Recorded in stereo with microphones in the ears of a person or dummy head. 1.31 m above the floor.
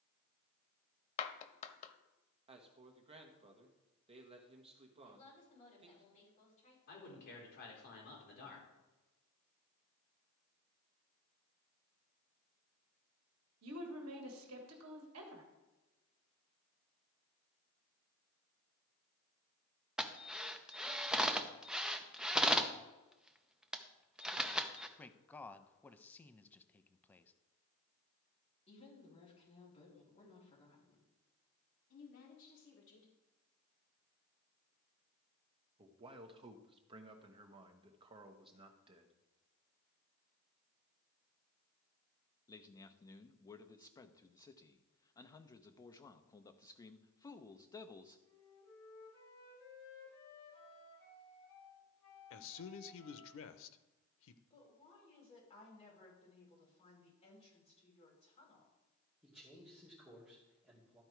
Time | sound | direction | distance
1.2 | a clap | 45° left (ahead or behind) | 0.7 m
2.5 | a man speaking | 35° right (ahead or behind) | 1.5 m
5.0 | a woman speaking | 40° left (ahead or behind) | 4.5 m
6.9 | a man speaking | 60° left (ahead or behind) | 4.5 m
13.6 | a woman speaking | 80° right | 1.5 m
20.0 | a drill | 5° right (ahead or behind) | 0.6 m
25.0 | a man speaking | 15° left (ahead or behind) | 0.6 m
28.7 | a woman speaking | 35° left (ahead or behind) | 3.5 m
31.9 | a woman speaking | 65° left (ahead or behind) | 1.9 m
35.8 | a man speaking | 30° right (ahead or behind) | 1.0 m
42.5 | a man speaking | 20° left (ahead or behind) | 0.7 m
48.2 | a flute | 80° left | 4 m
52.3 | a man speaking | 70° left (ahead or behind) | 0.8 m
54.5 | a woman speaking | 35° left (ahead or behind) | 3.5 m
59.2 | a man speaking | 5° right (ahead or behind) | 2.5 m